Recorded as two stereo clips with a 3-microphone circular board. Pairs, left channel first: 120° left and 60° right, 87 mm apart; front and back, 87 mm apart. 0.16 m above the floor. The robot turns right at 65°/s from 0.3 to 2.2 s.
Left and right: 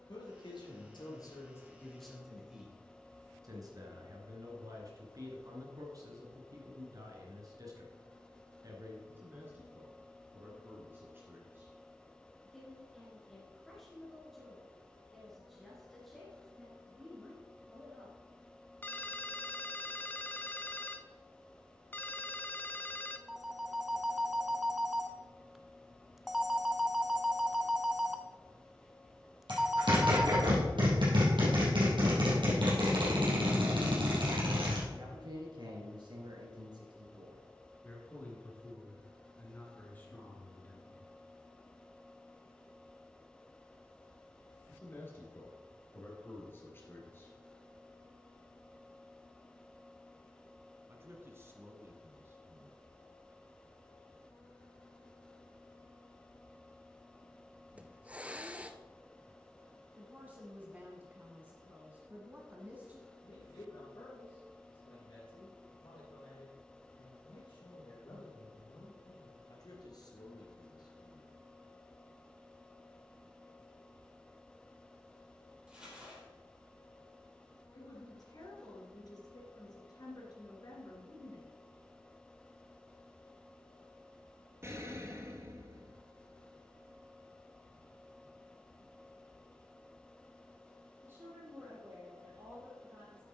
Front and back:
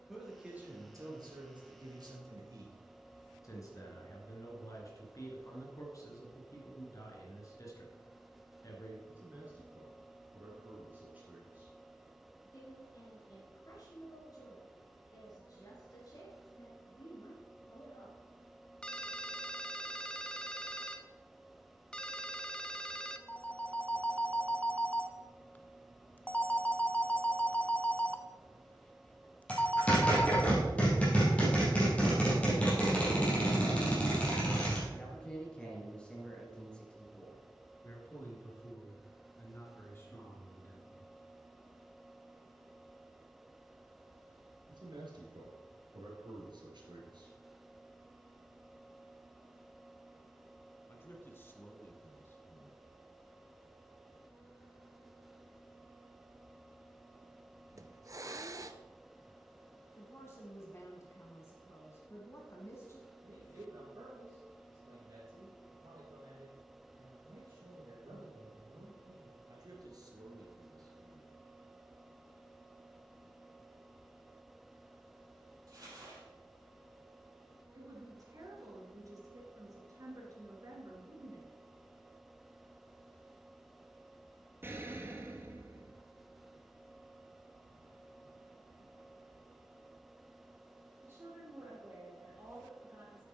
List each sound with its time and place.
0.1 s a man speaking: 95° left, 3 m; by 2.8 s 140° right, 3 m
3.4 s a man speaking: 35° right, 2.5 m
9.1 s a man speaking: 115° right, 1.9 m
12.4 s a woman speaking: 35° left, 2.5 m
18.8 s a ringtone: 75° left, 0.6 m
23.3 s a phone ringing: 20° left, 0.6 m
29.5 s a zipper: 75° right, 4 m
34.9 s a man speaking: 75° right, 3.5 m
37.8 s a man speaking: 55° left, 3 m
44.7 s a man speaking: straight behind, 3 m
50.9 s a man speaking: 35° right, 1.4 m
57.7 s a hiss: 130° right, 0.6 m
60.0 s a woman speaking: 10° right, 1.2 m
63.2 s a man speaking: 140° left, 3 m
69.5 s a man speaking: 150° left, 2.5 m
75.7 s crumpling: 135° right, 4 m
77.7 s a woman speaking: 145° left, 2.5 m
84.6 s an explosion: 115° right, 1.0 m
91.0 s a woman speaking: 120° right, 4.5 m